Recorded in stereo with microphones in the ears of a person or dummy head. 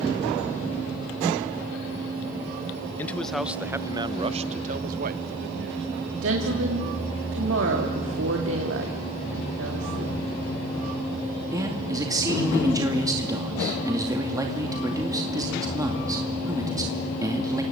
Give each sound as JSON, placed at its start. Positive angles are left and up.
{"t": 3.0, "sound": "a man speaking", "side_deg": 10, "distance_m": 0.9}
{"t": 6.2, "sound": "a woman speaking", "side_deg": -80, "distance_m": 3.0}
{"t": 11.5, "sound": "a man speaking", "side_deg": -15, "distance_m": 2.5}